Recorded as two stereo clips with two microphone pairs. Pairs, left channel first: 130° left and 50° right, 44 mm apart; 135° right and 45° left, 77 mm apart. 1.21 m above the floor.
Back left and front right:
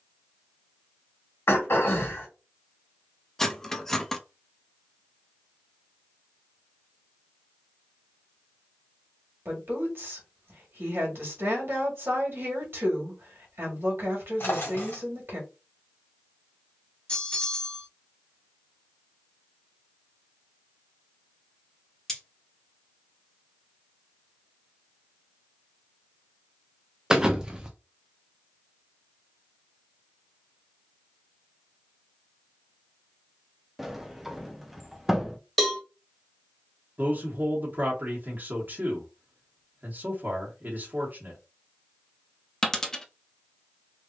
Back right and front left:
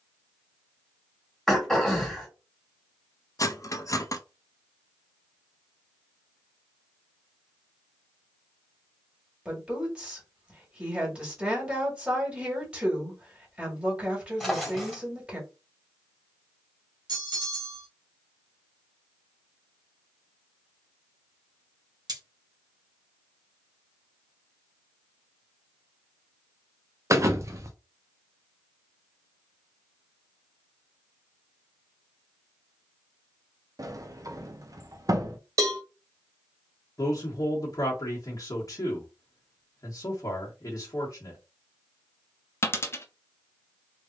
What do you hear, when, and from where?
1.5 s throat clearing: 140° left, 1.3 m
3.4 s cutlery clinking: 150° right, 0.5 m
9.4 s a woman speaking: 30° right, 1.7 m
14.4 s a drawer: 140° left, 1.7 m
17.1 s a bell: 65° left, 1.6 m
22.1 s cutlery clinking: 50° left, 1.0 m
27.1 s a thud: 15° left, 0.7 m
33.8 s a sliding door: 30° left, 0.5 m
35.6 s a cowbell: 40° left, 1.2 m
37.0 s a man speaking: 95° right, 1.2 m
42.6 s a dropped coin: 160° right, 0.7 m